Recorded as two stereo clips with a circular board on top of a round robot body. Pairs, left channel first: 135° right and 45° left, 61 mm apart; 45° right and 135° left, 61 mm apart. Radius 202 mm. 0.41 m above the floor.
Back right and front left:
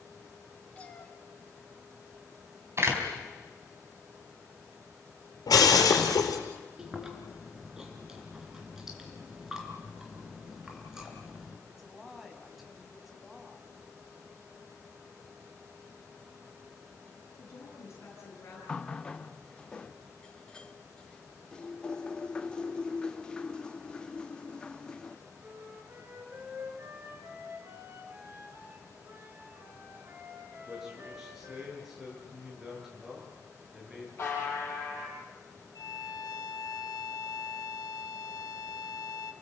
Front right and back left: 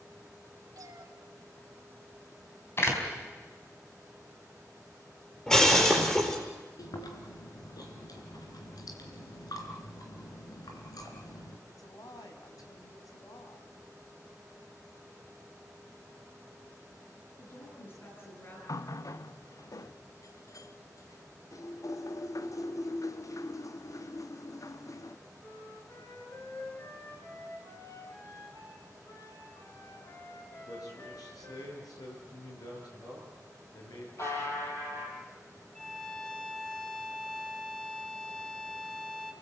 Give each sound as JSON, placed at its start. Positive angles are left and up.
{"t": 0.8, "sound": "a cat meowing", "azimuth_deg": 155, "distance_m": 2.5}
{"t": 2.8, "sound": "a door slam", "azimuth_deg": 0, "distance_m": 4.0}
{"t": 5.5, "sound": "breaking glass", "azimuth_deg": -125, "distance_m": 4.0}
{"t": 6.8, "sound": "chewing", "azimuth_deg": -35, "distance_m": 3.5}
{"t": 11.7, "sound": "a woman speaking", "azimuth_deg": -40, "distance_m": 4.5}
{"t": 17.4, "sound": "a woman speaking", "azimuth_deg": -90, "distance_m": 8.5}
{"t": 18.7, "sound": "a running tap", "azimuth_deg": -60, "distance_m": 1.1}
{"t": 25.4, "sound": "a flute", "azimuth_deg": -5, "distance_m": 4.5}
{"t": 30.6, "sound": "a man speaking", "azimuth_deg": -40, "distance_m": 8.0}
{"t": 34.2, "sound": "a buzzer", "azimuth_deg": -80, "distance_m": 8.0}
{"t": 35.8, "sound": "a violin", "azimuth_deg": -125, "distance_m": 1.3}